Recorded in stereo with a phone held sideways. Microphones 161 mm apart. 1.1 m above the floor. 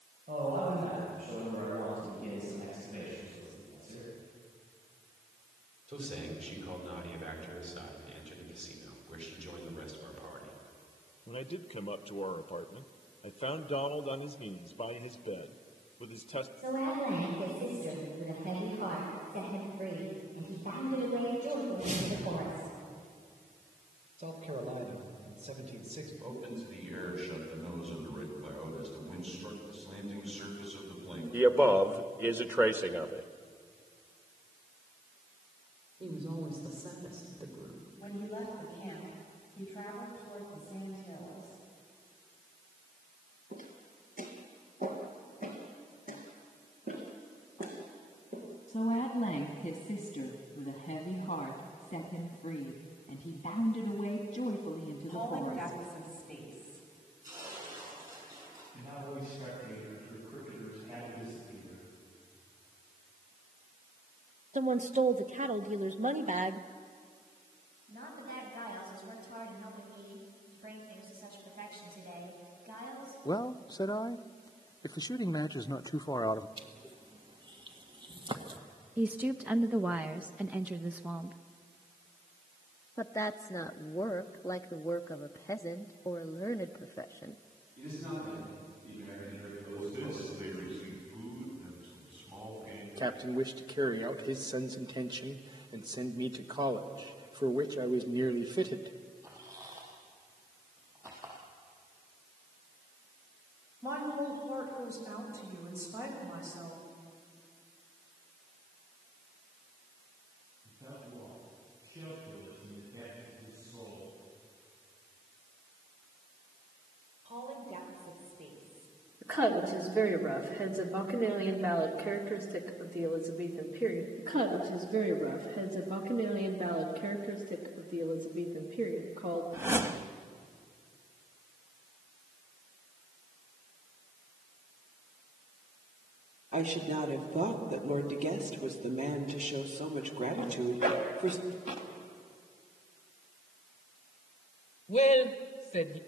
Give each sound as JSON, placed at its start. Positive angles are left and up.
{"t": 0.3, "sound": "a man speaking", "side_deg": -60, "distance_m": 5.0}
{"t": 5.9, "sound": "a man speaking", "side_deg": -45, "distance_m": 6.0}
{"t": 11.3, "sound": "a man speaking", "side_deg": 40, "distance_m": 0.9}
{"t": 16.6, "sound": "a woman speaking", "side_deg": -75, "distance_m": 5.0}
{"t": 21.8, "sound": "a whoosh", "side_deg": -50, "distance_m": 3.5}
{"t": 24.2, "sound": "a man speaking", "side_deg": -45, "distance_m": 4.0}
{"t": 26.2, "sound": "a man speaking", "side_deg": -45, "distance_m": 7.0}
{"t": 31.3, "sound": "a man speaking", "side_deg": -15, "distance_m": 1.2}
{"t": 36.0, "sound": "a woman speaking", "side_deg": -40, "distance_m": 3.5}
{"t": 38.0, "sound": "a woman speaking", "side_deg": 20, "distance_m": 6.5}
{"t": 43.5, "sound": "footsteps", "side_deg": -65, "distance_m": 2.5}
{"t": 48.7, "sound": "a woman speaking", "side_deg": 45, "distance_m": 1.8}
{"t": 55.1, "sound": "a woman speaking", "side_deg": 5, "distance_m": 6.0}
{"t": 57.2, "sound": "tearing paper", "side_deg": -30, "distance_m": 9.5}
{"t": 58.7, "sound": "a man speaking", "side_deg": -25, "distance_m": 8.0}
{"t": 64.5, "sound": "a woman speaking", "side_deg": -55, "distance_m": 1.0}
{"t": 67.9, "sound": "a woman speaking", "side_deg": -80, "distance_m": 6.5}
{"t": 73.2, "sound": "a man speaking", "side_deg": 25, "distance_m": 0.5}
{"t": 76.6, "sound": "crushing", "side_deg": -30, "distance_m": 1.5}
{"t": 79.0, "sound": "a woman speaking", "side_deg": -10, "distance_m": 0.7}
{"t": 83.0, "sound": "a woman speaking", "side_deg": 20, "distance_m": 0.6}
{"t": 87.8, "sound": "a man speaking", "side_deg": -60, "distance_m": 10.0}
{"t": 89.8, "sound": "a man speaking", "side_deg": -35, "distance_m": 9.0}
{"t": 93.0, "sound": "a man speaking", "side_deg": -25, "distance_m": 1.4}
{"t": 99.2, "sound": "a squeak", "side_deg": -25, "distance_m": 7.5}
{"t": 103.8, "sound": "a woman speaking", "side_deg": -20, "distance_m": 6.0}
{"t": 110.7, "sound": "a man speaking", "side_deg": -25, "distance_m": 10.0}
{"t": 117.2, "sound": "a woman speaking", "side_deg": -40, "distance_m": 4.5}
{"t": 119.2, "sound": "a woman speaking", "side_deg": -15, "distance_m": 2.5}
{"t": 124.2, "sound": "a woman speaking", "side_deg": -60, "distance_m": 1.7}
{"t": 129.5, "sound": "a whoosh", "side_deg": -15, "distance_m": 0.9}
{"t": 136.5, "sound": "a woman speaking", "side_deg": -50, "distance_m": 2.5}
{"t": 140.4, "sound": "a zipper", "side_deg": -55, "distance_m": 2.5}
{"t": 144.9, "sound": "a woman speaking", "side_deg": 50, "distance_m": 1.1}